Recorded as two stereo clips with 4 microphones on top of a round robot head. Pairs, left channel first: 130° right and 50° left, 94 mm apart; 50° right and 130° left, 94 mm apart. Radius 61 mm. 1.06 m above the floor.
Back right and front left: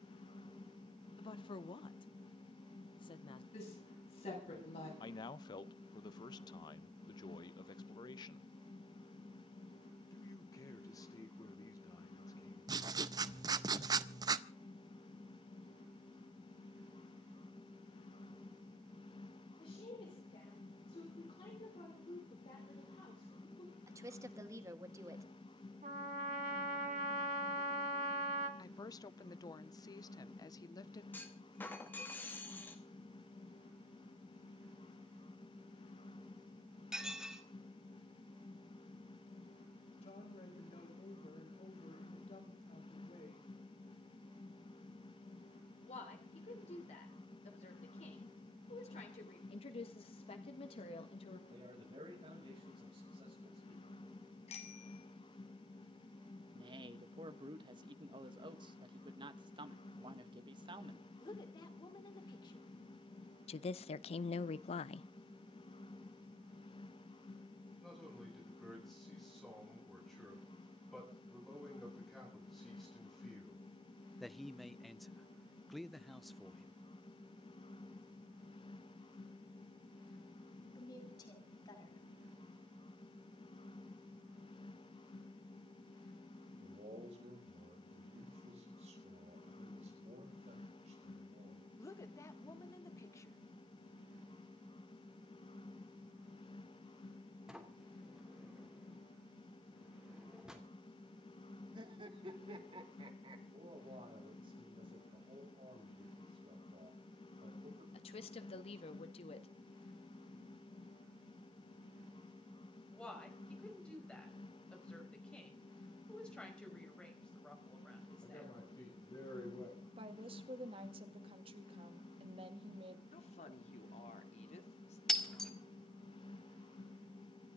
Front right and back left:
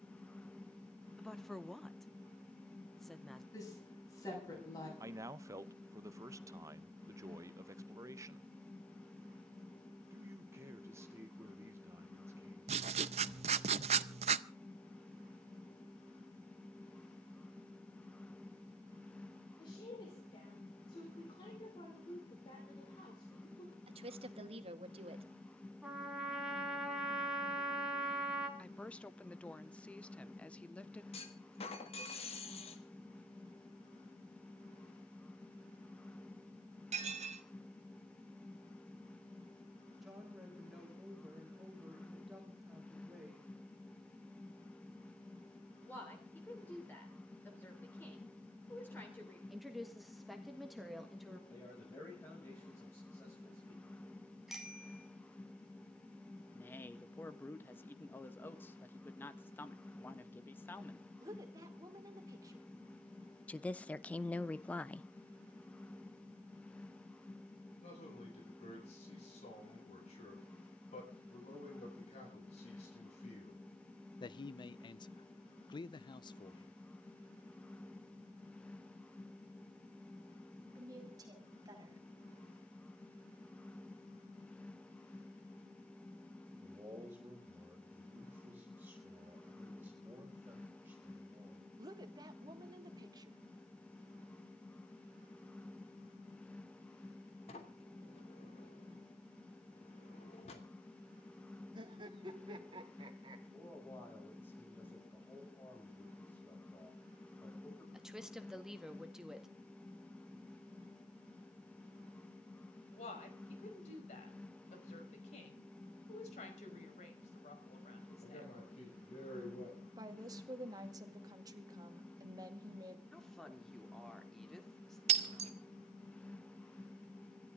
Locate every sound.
1.2 s a woman speaking: 140° right, 0.8 m
3.5 s a woman speaking: 110° right, 8.5 m
5.0 s a man speaking: 175° right, 0.8 m
10.1 s a man speaking: 175° right, 1.0 m
12.7 s writing: 105° left, 0.6 m
19.6 s a woman speaking: 95° right, 4.5 m
23.9 s a woman speaking: 110° left, 2 m
25.8 s a trumpet: 45° left, 3 m
28.6 s a woman speaking: 125° right, 0.7 m
31.1 s a clunk: 60° right, 2.5 m
36.9 s dishes clattering: 135° left, 1.8 m
40.0 s a woman speaking: 145° right, 6 m
45.8 s a woman speaking: 125° right, 3 m
49.5 s a woman speaking: 145° right, 1.6 m
51.5 s a man speaking: 10° left, 7 m
54.5 s a bicycle bell: 145° right, 2.5 m
56.5 s a man speaking: 15° left, 1.5 m
61.2 s a woman speaking: 175° right, 3 m
63.5 s a woman speaking: 130° right, 0.6 m
67.8 s a man speaking: 40° right, 8 m
74.2 s a man speaking: 40° right, 0.7 m
80.8 s a woman speaking: 175° right, 4.5 m
86.6 s a man speaking: 60° left, 5.5 m
91.8 s a woman speaking: 175° left, 1.6 m
97.5 s a sliding door: 30° right, 3 m
101.7 s laughter: 85° left, 2.5 m
103.5 s a man speaking: 20° left, 6.5 m
107.9 s a woman speaking: 145° right, 1.7 m
112.9 s a woman speaking: 50° right, 5 m
118.2 s a man speaking: 75° right, 5.5 m
120.0 s a woman speaking: 75° left, 2 m
123.1 s a woman speaking: 140° right, 2.5 m
125.1 s breaking glass: 145° left, 1.6 m